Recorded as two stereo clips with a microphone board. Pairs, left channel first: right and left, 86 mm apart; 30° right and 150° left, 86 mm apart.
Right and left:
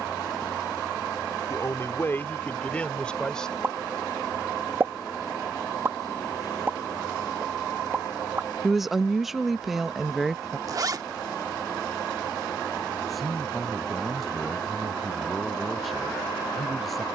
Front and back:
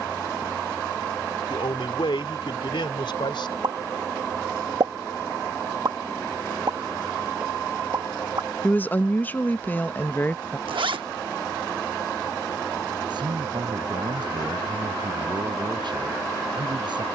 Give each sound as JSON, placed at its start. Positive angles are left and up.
{"t": 1.5, "sound": "a man speaking", "azimuth_deg": -40}
{"t": 3.6, "sound": "a pop", "azimuth_deg": 145}
{"t": 8.6, "sound": "a woman speaking", "azimuth_deg": 5}
{"t": 10.7, "sound": "a zipper", "azimuth_deg": 135}
{"t": 13.1, "sound": "a man speaking", "azimuth_deg": 180}